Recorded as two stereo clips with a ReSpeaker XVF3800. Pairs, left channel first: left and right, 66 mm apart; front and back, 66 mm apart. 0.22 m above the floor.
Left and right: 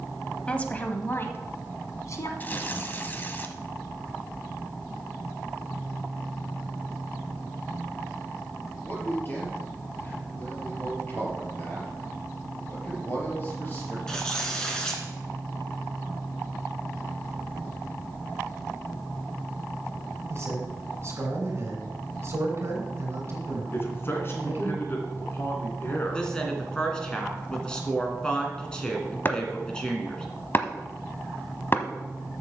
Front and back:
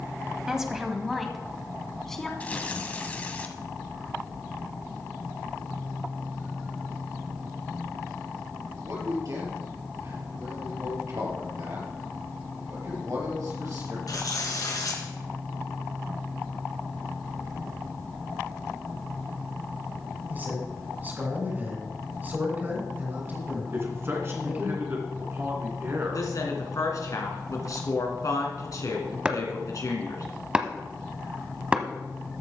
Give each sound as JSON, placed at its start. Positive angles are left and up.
{"t": 0.5, "sound": "a woman speaking", "azimuth_deg": 120, "distance_m": 0.9}
{"t": 2.4, "sound": "tearing paper", "azimuth_deg": 50, "distance_m": 1.1}
{"t": 8.8, "sound": "a man speaking", "azimuth_deg": 145, "distance_m": 4.5}
{"t": 14.1, "sound": "tearing paper", "azimuth_deg": 10, "distance_m": 2.0}
{"t": 20.3, "sound": "a man speaking", "azimuth_deg": -125, "distance_m": 2.5}
{"t": 23.7, "sound": "a man speaking", "azimuth_deg": 135, "distance_m": 2.5}
{"t": 26.1, "sound": "a woman speaking", "azimuth_deg": 15, "distance_m": 2.5}
{"t": 29.2, "sound": "chopping", "azimuth_deg": 115, "distance_m": 0.8}